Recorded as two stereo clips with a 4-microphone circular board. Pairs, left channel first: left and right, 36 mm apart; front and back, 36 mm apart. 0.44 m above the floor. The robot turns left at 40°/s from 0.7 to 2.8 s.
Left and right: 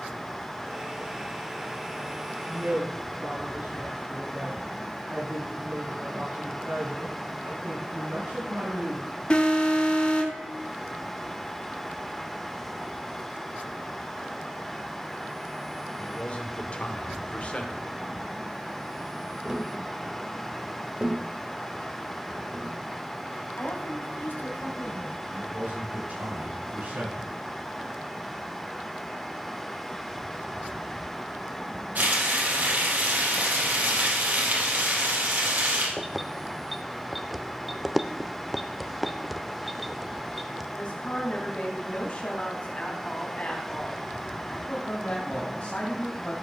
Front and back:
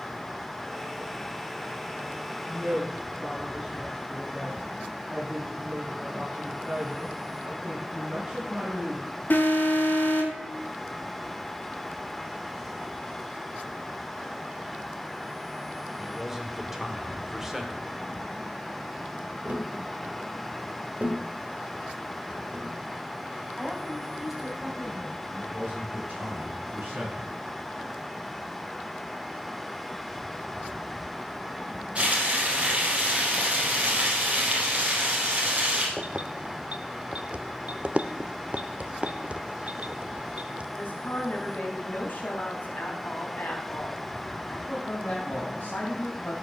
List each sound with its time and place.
2.5 s a woman speaking: 90° right, 7 m; by 9.1 s 100° right, 7 m
9.3 s an alarm: 30° left, 3.5 m
16.0 s a man speaking: 110° left, 1.6 m
19.4 s tapping: 155° right, 1.6 m
23.6 s a woman speaking: 95° left, 3 m
25.3 s a man speaking: 135° right, 8 m
31.9 s frying: 125° right, 4 m
36.0 s keys jangling: 175° right, 0.8 m
40.7 s a woman speaking: 35° left, 3.5 m
44.5 s a man speaking: 35° left, 3.5 m